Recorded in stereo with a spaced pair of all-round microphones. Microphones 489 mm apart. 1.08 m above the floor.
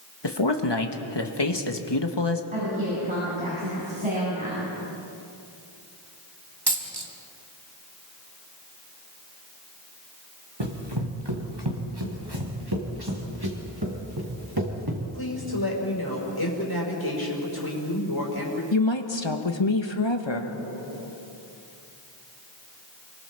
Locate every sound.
0.2 s a man speaking: 55° left (ahead or behind), 1.7 m
2.5 s a woman speaking: 85° right, 7 m
6.7 s a dropped coin: 50° right (ahead or behind), 2 m
10.6 s running footsteps: 60° right (ahead or behind), 4 m; by 15.0 s 45° right (ahead or behind), 6.5 m
15.1 s a woman speaking: 45° left (ahead or behind), 5.5 m
18.7 s a woman speaking: 60° left (ahead or behind), 1.6 m